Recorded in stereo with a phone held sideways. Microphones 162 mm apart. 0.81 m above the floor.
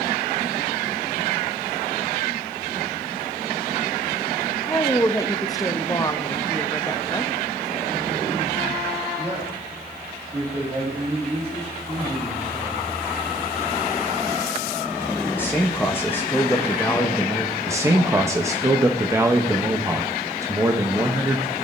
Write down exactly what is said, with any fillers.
I knew that you could stay long with Rebecca. The same process filled up the valley of the the same process filled up the valley of the Mohawk to more than one hundred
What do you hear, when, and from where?
4.6 s a woman speaking: 20° left (ahead or behind), 0.7 m
9.2 s a man speaking: 35° right (ahead or behind), 4 m
15.3 s a man speaking: 10° left (ahead or behind), 0.9 m
17.7 s a man speaking: 15° right (ahead or behind), 0.8 m